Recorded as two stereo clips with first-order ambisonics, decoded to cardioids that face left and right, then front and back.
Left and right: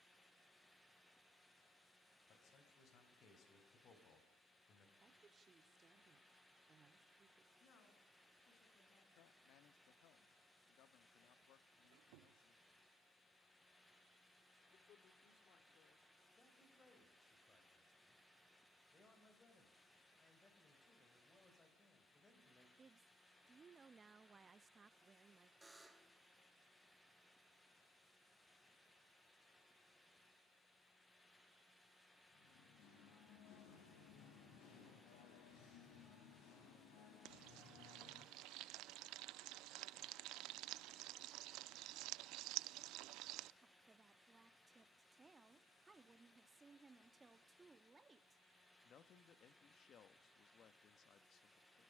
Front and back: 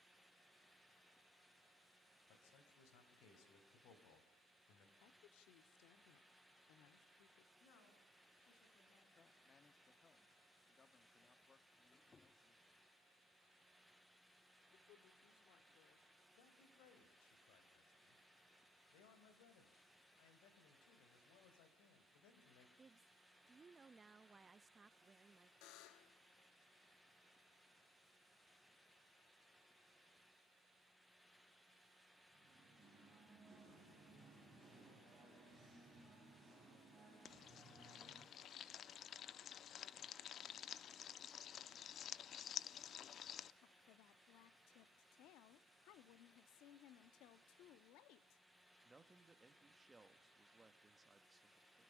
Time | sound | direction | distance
2.3 | a man speaking | 35° left | 4.5 m
5.0 | a woman speaking | 15° right | 2.0 m
7.6 | a woman speaking | 40° left | 7 m
9.2 | a man speaking | 65° left | 1.1 m
11.8 | a squeak | 75° right | 0.5 m
14.7 | a woman speaking | 40° left | 2.5 m
16.4 | a man speaking | 15° left | 4.5 m
22.8 | a woman speaking | 130° right | 0.5 m
25.6 | a buzzer | 5° right | 1.3 m
32.3 | singing | 85° left | 8.5 m
37.2 | frying | 55° right | 0.5 m
43.6 | a woman speaking | 15° right | 1.2 m
48.8 | a man speaking | 105° left | 1.3 m